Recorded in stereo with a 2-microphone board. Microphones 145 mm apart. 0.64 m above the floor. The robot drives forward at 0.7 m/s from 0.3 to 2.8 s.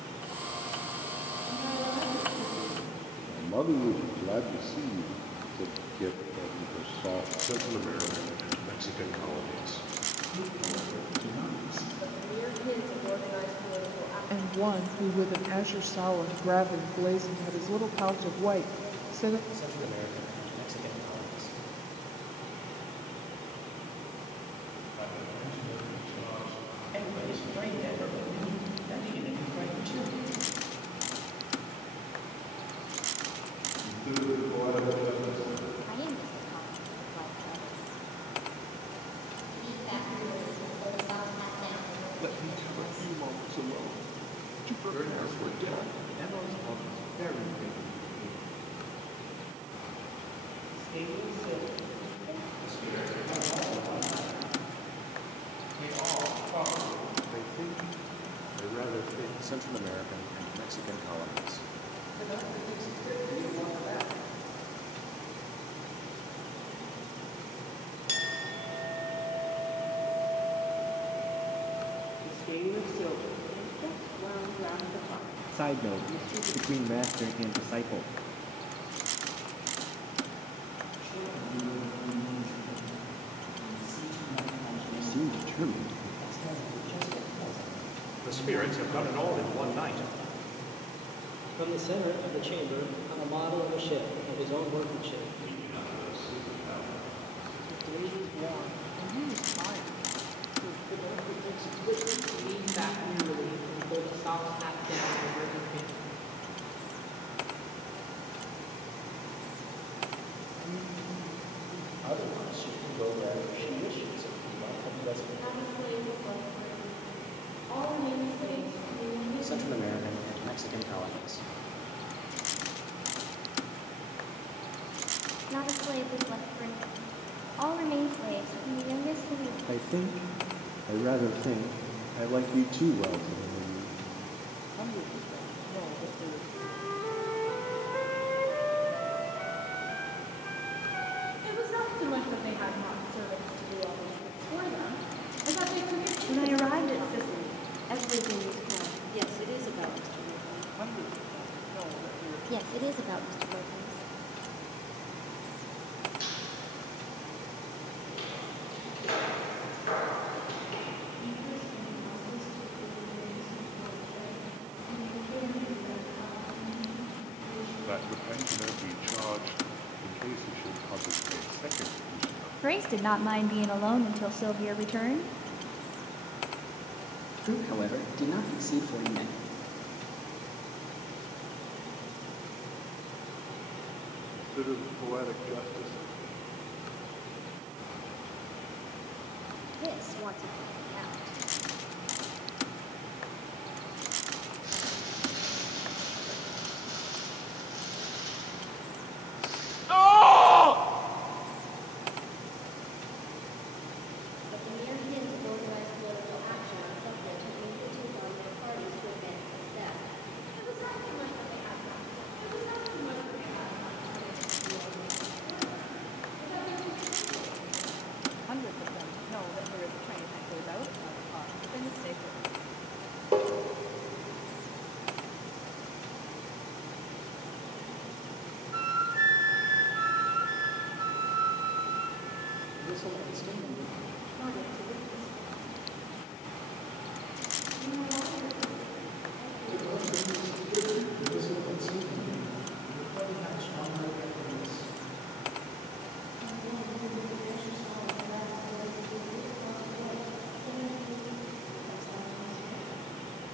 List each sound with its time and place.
1.5 s a woman speaking: 55° right (ahead or behind), 4.5 m; by 3.2 s 65° right (ahead or behind), 4 m
3.3 s a man speaking: 5° left (ahead or behind), 0.8 m
7.3 s a man speaking: 10° left (ahead or behind), 1.6 m
10.3 s a man speaking: 45° right (ahead or behind), 3 m
12.0 s a woman speaking: 25° left (ahead or behind), 2 m
14.3 s a woman speaking: 20° right (ahead or behind), 0.6 m
19.5 s a man speaking: 70° right (ahead or behind), 2 m
24.9 s a man speaking: 45° left (ahead or behind), 3.5 m
26.9 s a man speaking: 5° right (ahead or behind), 4 m
33.6 s a man speaking: 60° left (ahead or behind), 6 m
35.9 s a woman speaking: 25° left (ahead or behind), 0.8 m
39.5 s a woman speaking: 45° left (ahead or behind), 3 m
42.2 s a man speaking: 45° right (ahead or behind), 0.7 m
44.9 s a man speaking: 5° left (ahead or behind), 2.5 m
50.7 s a woman speaking: 65° right (ahead or behind), 3 m
52.6 s a man speaking: 50° left (ahead or behind), 6.5 m
55.8 s a man speaking: 60° right (ahead or behind), 3 m
57.3 s a man speaking: 15° left (ahead or behind), 1.2 m
59.4 s a man speaking: 25° right (ahead or behind), 0.7 m
62.2 s a man speaking: 30° left (ahead or behind), 4 m
68.1 s a clink: 50° right (ahead or behind), 1.3 m
72.2 s a woman speaking: 30° left (ahead or behind), 1.3 m
75.5 s a man speaking: 10° right (ahead or behind), 0.6 m
81.0 s a man speaking: 65° left (ahead or behind), 5 m
84.8 s a woman speaking: 40° right (ahead or behind), 0.6 m
86.2 s a woman speaking: 55° left (ahead or behind), 3 m
88.2 s a man speaking: centre (ahead or behind), 2 m
91.6 s a man speaking: 50° right (ahead or behind), 1.5 m
95.4 s a man speaking: 55° right (ahead or behind), 5 m
97.7 s a woman speaking: 25° right (ahead or behind), 1.0 m
100.9 s a man speaking: 60° left (ahead or behind), 1.8 m
102.3 s a woman speaking: 10° right (ahead or behind), 1.7 m
104.8 s a zipper: 65° left (ahead or behind), 6.5 m
110.5 s a woman speaking: 60° right (ahead or behind), 4.5 m
112.0 s a man speaking: 40° right (ahead or behind), 2.5 m
115.4 s a woman speaking: 40° left (ahead or behind), 2.5 m
119.4 s a man speaking: 25° left (ahead or behind), 1.5 m
125.5 s a woman speaking: 15° right (ahead or behind), 1.1 m
129.7 s a man speaking: 35° right (ahead or behind), 0.6 m
134.8 s a woman speaking: 35° left (ahead or behind), 0.7 m
136.5 s a flute: 10° left (ahead or behind), 1.6 m
141.4 s a woman speaking: 35° right (ahead or behind), 1.3 m
146.3 s a woman speaking: 10° left (ahead or behind), 1.2 m
149.1 s a woman speaking: 55° right (ahead or behind), 1.3 m
150.8 s a woman speaking: 15° right (ahead or behind), 1.2 m
152.5 s a woman speaking: 30° right (ahead or behind), 0.6 m
156.2 s a squeak: 85° left, 6 m
161.2 s a woman speaking: 60° left (ahead or behind), 7 m
167.9 s a man speaking: 15° right (ahead or behind), 0.8 m
172.6 s a woman speaking: 5° left (ahead or behind), 0.5 m
177.4 s a man speaking: 25° left (ahead or behind), 1.0 m
184.2 s a man speaking: 10° right (ahead or behind), 1.0 m
189.8 s a woman speaking: 25° right (ahead or behind), 1.2 m
194.6 s crumpling: 25° right (ahead or behind), 3.5 m
199.9 s a scream: centre (ahead or behind), 0.5 m
204.5 s a woman speaking: 55° right (ahead or behind), 1.6 m
210.5 s a woman speaking: 35° left (ahead or behind), 3 m
212.4 s a woman speaking: 70° left (ahead or behind), 7 m
218.5 s a woman speaking: 15° left (ahead or behind), 0.7 m
223.3 s tapping: 40° right (ahead or behind), 1.5 m
228.7 s a flute: 25° right (ahead or behind), 0.8 m
232.8 s a man speaking: 30° right (ahead or behind), 1.5 m
234.4 s a woman speaking: centre (ahead or behind), 1.8 m
237.8 s a woman speaking: 45° left (ahead or behind), 5 m
239.7 s a man speaking: 70° right (ahead or behind), 7 m
241.2 s a man speaking: 5° left (ahead or behind), 5 m
246.4 s a woman speaking: 55° right (ahead or behind), 7 m